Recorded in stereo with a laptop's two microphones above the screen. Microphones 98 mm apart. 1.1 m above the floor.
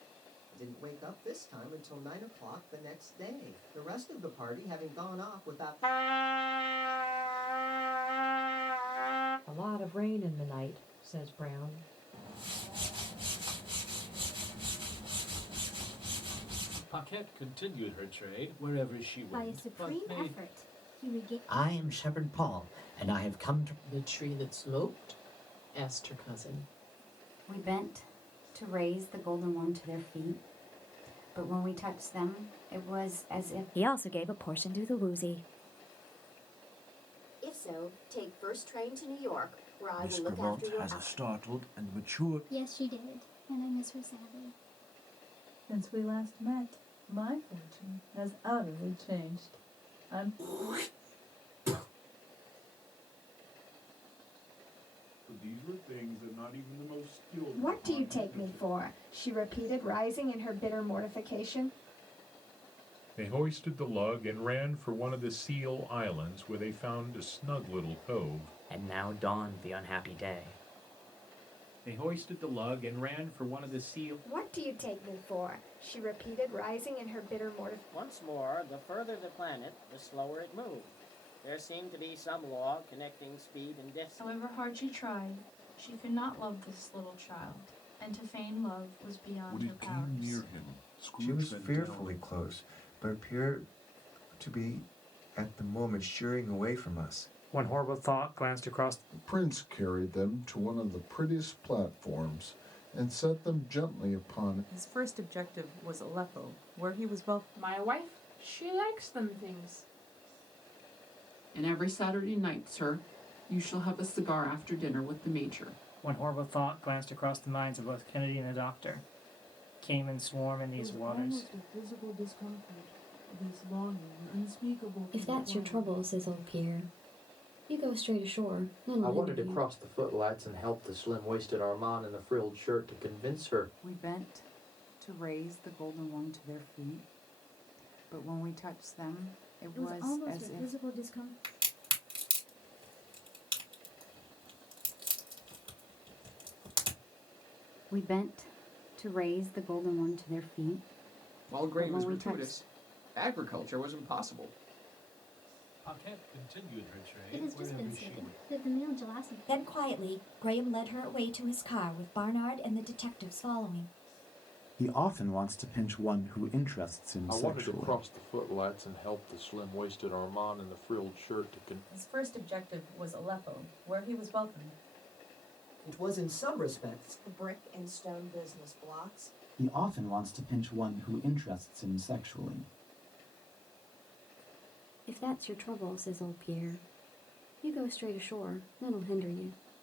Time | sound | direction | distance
0.5 | a man speaking | 45° right (ahead or behind) | 1.4 m
5.8 | a trumpet | 65° left (ahead or behind) | 3 m
9.5 | a woman speaking | 10° left (ahead or behind) | 1.0 m
12.1 | a whoosh | 60° right (ahead or behind) | 1.9 m
16.9 | a man speaking | 60° left (ahead or behind) | 1.3 m
19.3 | a woman speaking | 35° left (ahead or behind) | 2.5 m
21.5 | a man speaking | 40° left (ahead or behind) | 1.8 m
23.8 | a woman speaking | 40° left (ahead or behind) | 3 m
27.5 | a woman speaking | 25° right (ahead or behind) | 1.7 m
33.8 | a woman speaking | 20° left (ahead or behind) | 0.5 m
37.4 | a woman speaking | 50° left (ahead or behind) | 2.5 m
40.0 | a man speaking | 25° right (ahead or behind) | 0.8 m
42.5 | a woman speaking | 45° left (ahead or behind) | 1.2 m
45.7 | a woman speaking | 40° right (ahead or behind) | 1.3 m
50.4 | throat clearing | 30° right (ahead or behind) | 1.8 m
55.3 | a man speaking | 40° left (ahead or behind) | 3 m
57.6 | a woman speaking | 40° left (ahead or behind) | 3 m
63.2 | a man speaking | centre (ahead or behind) | 0.9 m
68.7 | a man speaking | centre (ahead or behind) | 0.9 m
71.8 | a man speaking | 20° right (ahead or behind) | 0.8 m
74.2 | a woman speaking | 15° left (ahead or behind) | 0.8 m
77.9 | a man speaking | 35° left (ahead or behind) | 1.0 m
84.2 | a woman speaking | 45° left (ahead or behind) | 3.5 m
89.5 | a man speaking | 50° left (ahead or behind) | 0.9 m
91.2 | a man speaking | 35° left (ahead or behind) | 1.8 m
97.5 | a man speaking | 30° left (ahead or behind) | 0.6 m
99.1 | a man speaking | 35° left (ahead or behind) | 1.8 m
104.7 | a woman speaking | 30° right (ahead or behind) | 0.5 m
107.6 | a woman speaking | 20° right (ahead or behind) | 1.5 m
111.5 | a woman speaking | 50° left (ahead or behind) | 3 m
116.0 | a man speaking | 50° left (ahead or behind) | 1.1 m
120.8 | a woman speaking | 55° left (ahead or behind) | 3 m
125.1 | a woman speaking | 70° right (ahead or behind) | 1.2 m
129.0 | a man speaking | 45° right (ahead or behind) | 1.5 m
133.8 | a woman speaking | 35° left (ahead or behind) | 0.9 m
139.8 | a woman speaking | 30° left (ahead or behind) | 2.5 m
141.4 | a crack | 55° right (ahead or behind) | 1.8 m
147.9 | a woman speaking | 15° left (ahead or behind) | 0.7 m
151.5 | a man speaking | 35° right (ahead or behind) | 0.7 m
155.8 | a man speaking | 40° left (ahead or behind) | 3 m
157.3 | a woman speaking | 30° left (ahead or behind) | 2.5 m
159.5 | a woman speaking | 70° left (ahead or behind) | 1.2 m
164.8 | a man speaking | 25° left (ahead or behind) | 0.8 m
167.3 | a man speaking | 80° left | 0.6 m
171.9 | a woman speaking | 55° right (ahead or behind) | 1.8 m
175.8 | a man speaking | 45° left (ahead or behind) | 3 m
177.2 | a woman speaking | 35° right (ahead or behind) | 1.8 m
179.6 | a man speaking | 45° right (ahead or behind) | 1.4 m
185.1 | a woman speaking | 20° left (ahead or behind) | 1.0 m